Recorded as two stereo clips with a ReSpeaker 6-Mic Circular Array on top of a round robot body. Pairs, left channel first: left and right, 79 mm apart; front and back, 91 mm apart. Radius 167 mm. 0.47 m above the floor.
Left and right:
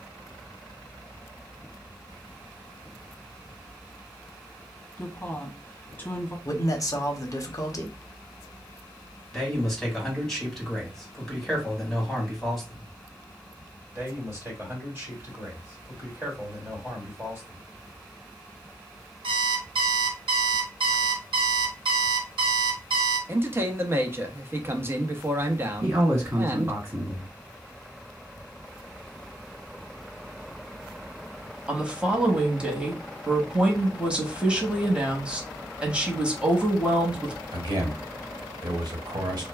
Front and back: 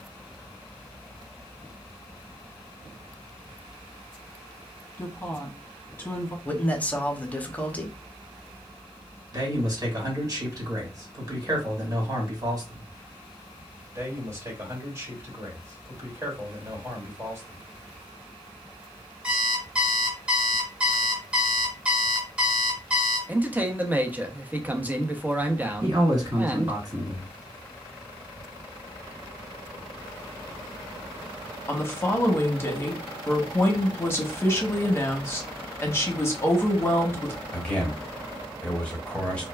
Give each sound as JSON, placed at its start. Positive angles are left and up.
{"t": 5.0, "sound": "a woman speaking", "azimuth_deg": 50, "distance_m": 1.4}
{"t": 6.5, "sound": "a man speaking", "azimuth_deg": 70, "distance_m": 0.9}
{"t": 9.3, "sound": "a man speaking", "azimuth_deg": 175, "distance_m": 1.7}
{"t": 13.9, "sound": "a man speaking", "azimuth_deg": -140, "distance_m": 1.8}
{"t": 19.2, "sound": "an alarm clock", "azimuth_deg": -100, "distance_m": 0.8}
{"t": 23.3, "sound": "a man speaking", "azimuth_deg": -120, "distance_m": 0.8}
{"t": 25.8, "sound": "a man speaking", "azimuth_deg": -140, "distance_m": 1.9}
{"t": 31.7, "sound": "a woman speaking", "azimuth_deg": -25, "distance_m": 1.2}
{"t": 37.5, "sound": "a man speaking", "azimuth_deg": -75, "distance_m": 1.3}